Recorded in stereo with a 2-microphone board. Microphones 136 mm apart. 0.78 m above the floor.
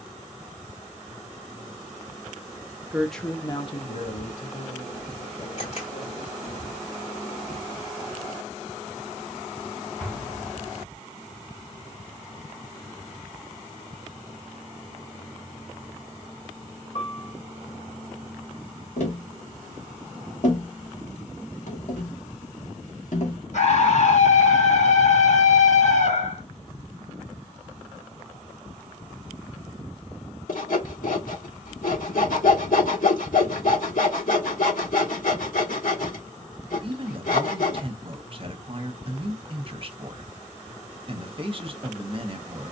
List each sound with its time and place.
2.9 s a woman speaking: 15° right (ahead or behind), 0.6 m; by 6.6 s 80° left, 2.5 m
5.6 s a camera shutter: 55° left (ahead or behind), 2.5 m
10.0 s an explosion: 15° left (ahead or behind), 1.2 m
16.9 s a piano: 50° left (ahead or behind), 2 m
19.0 s tapping: 65° left (ahead or behind), 1.4 m
23.5 s a scream: 60° left (ahead or behind), 1.5 m
30.5 s sawing: 85° left, 1.2 m
36.8 s a man speaking: 40° right (ahead or behind), 0.7 m